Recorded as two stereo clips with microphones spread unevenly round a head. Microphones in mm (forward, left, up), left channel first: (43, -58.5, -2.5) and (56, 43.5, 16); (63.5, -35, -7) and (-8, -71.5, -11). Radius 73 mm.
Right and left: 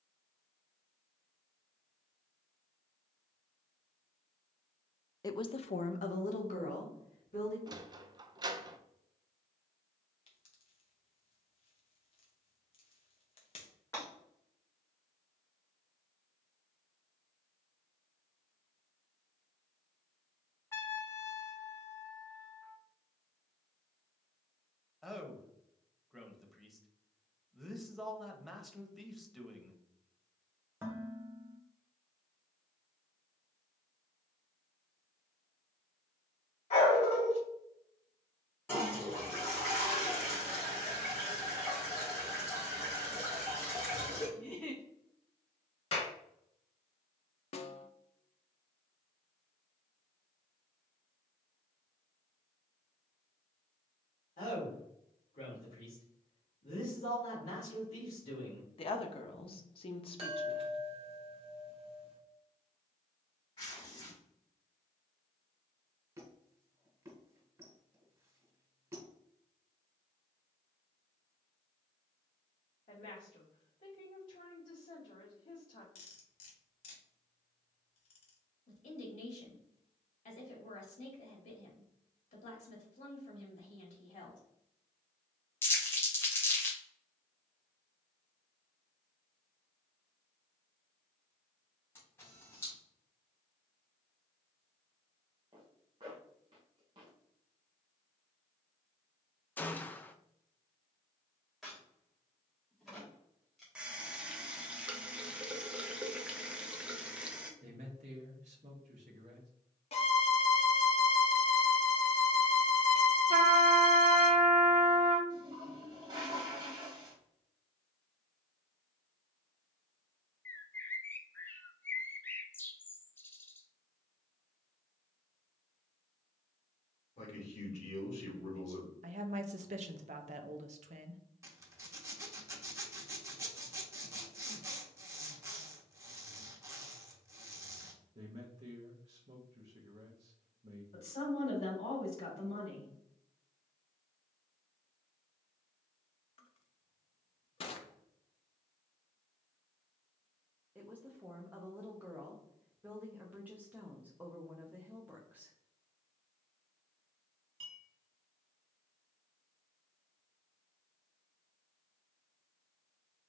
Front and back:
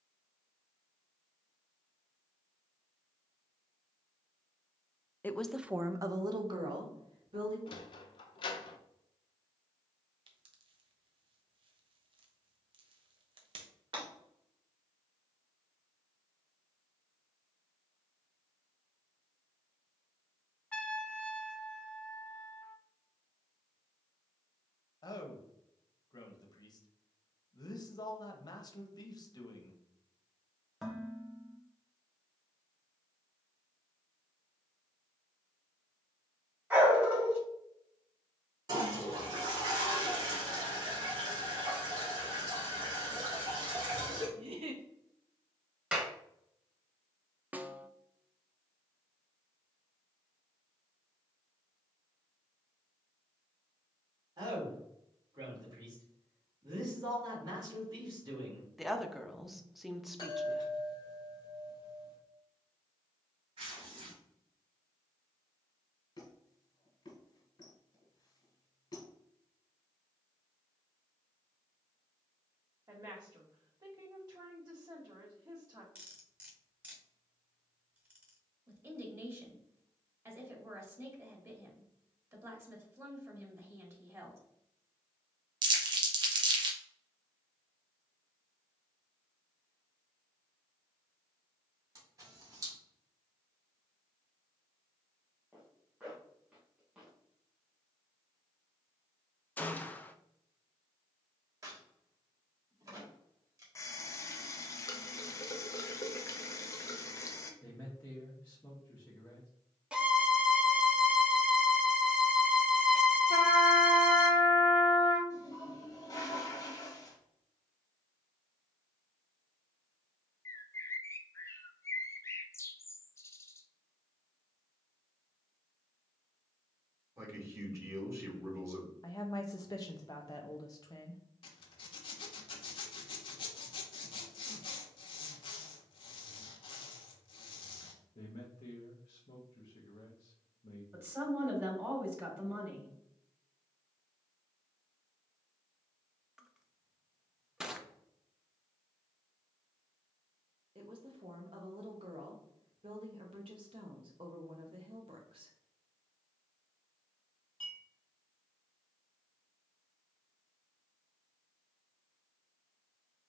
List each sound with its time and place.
5.2 s a woman speaking: 40° right, 0.6 m; by 7.6 s 135° right, 1.8 m
7.7 s a sliding door: 40° left, 0.5 m
10.3 s a pop: 155° right, 0.7 m
13.9 s breaking glass: 175° right, 1.9 m
20.7 s a trumpet: 30° right, 0.8 m
25.0 s a man speaking: 5° right, 1.2 m
30.8 s dishes clattering: 120° left, 0.9 m
36.7 s a dog barking: 90° right, 2.5 m
38.7 s a toilet flushing: 175° right, 2.0 m
44.4 s a giggle: straight behind, 0.6 m
45.9 s a clap: 75° right, 1.6 m
47.5 s a snare drum: 80° right, 0.6 m
54.4 s a man speaking: 115° right, 2.5 m
58.8 s a woman speaking: 65° right, 0.9 m
60.2 s a chime: 75° left, 1.5 m
63.6 s tearing paper: 160° right, 2.5 m
66.2 s a squeak: 40° left, 2 m
72.9 s a woman speaking: 125° right, 2.5 m
76.0 s cutlery clinking: 85° right, 1.7 m
78.7 s a woman speaking: 100° right, 2.5 m
85.6 s crumpling: 175° right, 0.8 m
92.0 s a camera shutter: 175° right, 1.7 m
95.5 s a zipper: 125° left, 1.0 m
99.6 s a gunshot: 20° right, 0.5 m
101.6 s a crack: 160° left, 1.3 m
103.8 s a running tap: 25° left, 0.7 m
107.6 s a man speaking: 105° left, 1.5 m
109.9 s a violin: 75° right, 0.9 m
113.3 s a trumpet: 65° left, 0.8 m
115.3 s a toilet flushing: 65° left, 2.0 m
120.5 s a bird: 30° right, 0.7 m
127.2 s a man speaking: 100° right, 2 m
129.0 s a woman speaking: 90° left, 0.6 m
131.4 s a zipper: 20° left, 1.1 m
138.2 s a man speaking: 60° left, 0.9 m
140.9 s a woman speaking: 95° right, 2.5 m
146.4 s crushing: 70° right, 0.7 m
150.8 s a woman speaking: 160° left, 0.9 m
157.6 s a clink: 110° left, 2.5 m